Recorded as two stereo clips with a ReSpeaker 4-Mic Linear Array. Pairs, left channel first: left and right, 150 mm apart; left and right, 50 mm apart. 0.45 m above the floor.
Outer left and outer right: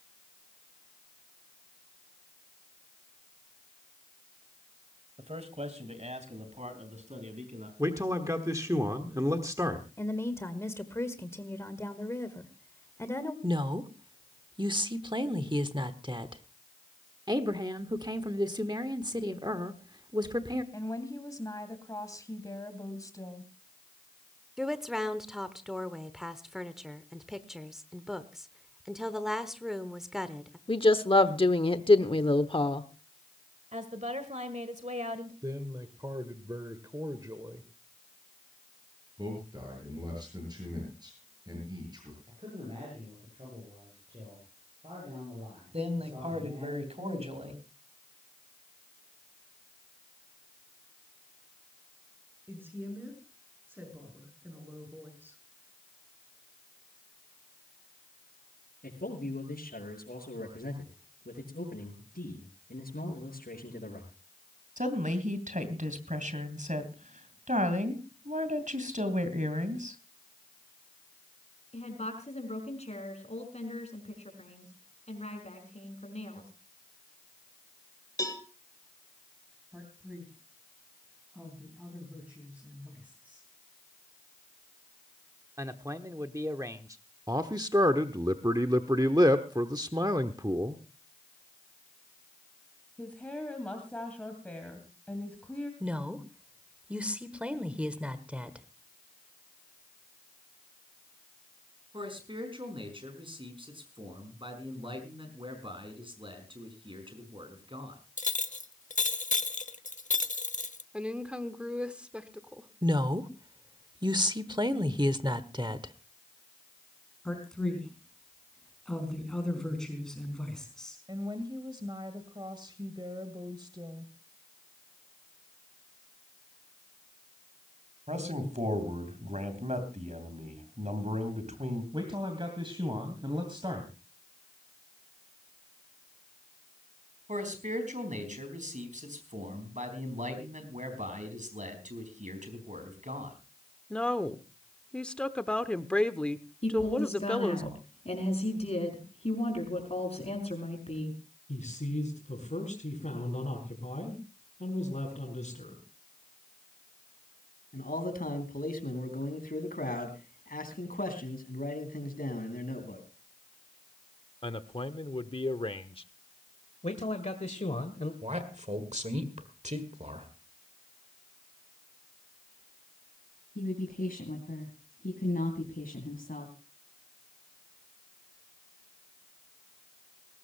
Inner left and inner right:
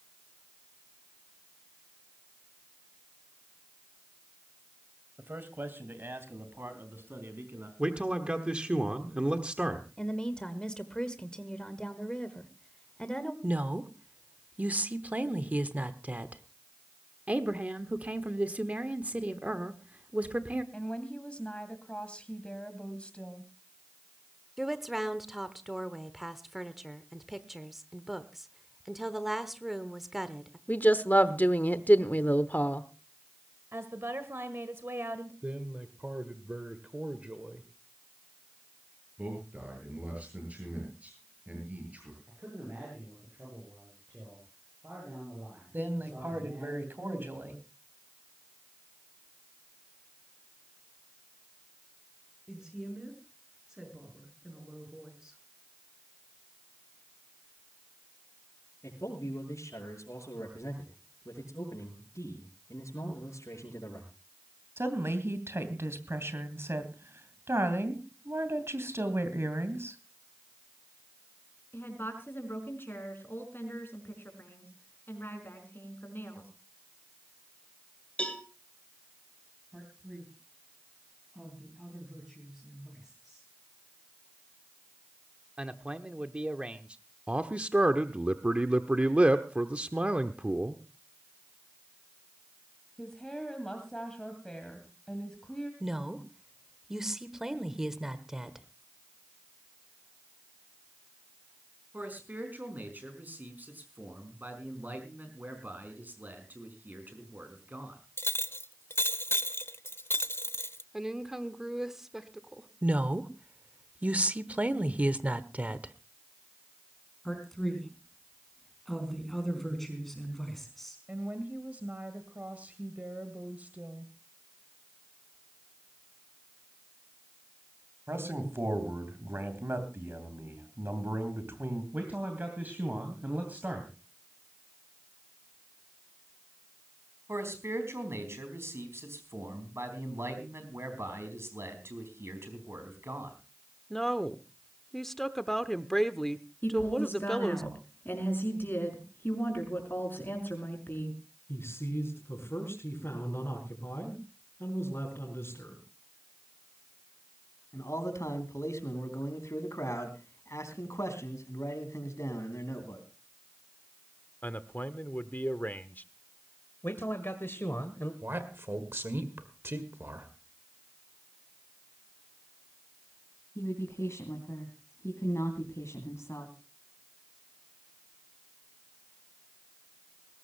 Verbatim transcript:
The first question to ask is a part of the study of equinox. Wait till I've got this shoe on, and let's start. In the meantime, Mister Preuss continued on down the river. And I don't... No, you see plainly he is not dead. Abraham, who came from the Sumerian city of Ur, was prepared. And when he was nigh the cross, he there abode still. Through its round-topped doorway passed furniture and pictures and books, until the last room was gutted. We just loved doing it, didn't we, little Paul? As the butterfly made its way out, and then they parted very cordially. Both died in less than two minutes, and each with... I couldn't imagine what the trouble was till far down the line. Then they parted very cordially. Is he a myth? Said Barbara in a low voice. A full view of this shutter is also represented, with its opening D in a small illustration to the right. Suddenly he tightened his pressure and said, "Darling, why don't you still wear earrings?" He had boxes and broken chairs, old fenders and picture frames, and ragbags hanging from nails. Part three of the Outer Virtues and Vices. An appointment would be arranged. Off he started, lipperty-lipperty-lip, for the smiling pool. His hair and mustache are fair, and his clear... No, you see plainly he is not dead. For a spiritual nature receives its form by the enlightenment whereby it is led to adhere to the Word of God. An incongruous spectacle. No, you see plainly he is not dead. Part three of the Other Virtues and Vices. And when he was nigh the cross, he there abode still. Pressing forward, Grant met the enemy, numbering between... Wait till I've got this shoe on, and let's start. For a spiritual nature receives its form by the enlightenment whereby it is led to adhere to the Word of God. No, he stuck about him bravely till one of the fellows... And as he did, he wondered what Ulf's answer might be. He seized the first he found unoccupied, and was left undisturbed. And all the time, policemen were going through the crowd, asking questions and writing things down in their notebook. An appointment would be arranged. Wait till I've got this shoe on, and white folks ain't particular. He would be patient with her. He could not be patient himself.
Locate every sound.
5.2 s a man speaking: 45° right (ahead or behind), 2 m; by 7.7 s 50° right (ahead or behind), 4 m
7.8 s a man speaking: 20° right (ahead or behind), 1.3 m
10.0 s a woman speaking: 20° left (ahead or behind), 1.6 m
13.4 s a woman speaking: 30° right (ahead or behind), 1.1 m
17.3 s a woman speaking: 30° right (ahead or behind), 1.3 m
20.7 s a woman speaking: 25° left (ahead or behind), 2.5 m
24.6 s a woman speaking: 5° right (ahead or behind), 1.0 m
30.7 s a woman speaking: 35° left (ahead or behind), 0.9 m
33.7 s a woman speaking: 50° right (ahead or behind), 1.5 m
35.4 s a man speaking: 25° right (ahead or behind), 1.3 m
39.2 s a man speaking: 30° right (ahead or behind), 9 m
42.3 s a man speaking: 40° right (ahead or behind), 8 m
45.7 s a man speaking: 45° right (ahead or behind), 3.5 m
52.5 s a woman speaking: 15° right (ahead or behind), 6.5 m
58.8 s a man speaking: 80° left, 6 m
64.8 s a woman speaking: 60° right (ahead or behind), 2.5 m
71.7 s a woman speaking: 45° left (ahead or behind), 5 m
78.2 s a cowbell: 25° left (ahead or behind), 2.5 m
79.7 s a man speaking: 10° right (ahead or behind), 3.5 m
85.6 s a man speaking: 20° right (ahead or behind), 1.0 m
87.3 s a man speaking: 25° right (ahead or behind), 0.8 m
93.0 s a woman speaking: 10° left (ahead or behind), 2.5 m
95.8 s a woman speaking: 10° right (ahead or behind), 1.3 m
101.9 s a man speaking: 35° right (ahead or behind), 4.5 m
108.2 s a clink: 55° left (ahead or behind), 0.7 m
110.9 s a woman speaking: 5° right (ahead or behind), 1.2 m
112.8 s a woman speaking: 30° right (ahead or behind), 1.0 m
117.2 s a man speaking: 5° left (ahead or behind), 4.5 m
121.1 s a woman speaking: 30° right (ahead or behind), 1.9 m
128.1 s a man speaking: 50° right (ahead or behind), 3 m
131.9 s a man speaking: 35° right (ahead or behind), 2.5 m
137.3 s a man speaking: 55° right (ahead or behind), 4 m
143.9 s a woman speaking: 5° left (ahead or behind), 0.8 m
146.6 s a woman speaking: 45° left (ahead or behind), 6 m
151.5 s a man speaking: 50° left (ahead or behind), 4.5 m
157.7 s a man speaking: 75° left (ahead or behind), 3.5 m
164.4 s a man speaking: 35° left (ahead or behind), 0.9 m
166.8 s a man speaking: 50° left (ahead or behind), 1.5 m
168.2 s a man speaking: 50° right (ahead or behind), 1.8 m
173.6 s a woman speaking: 75° left (ahead or behind), 3 m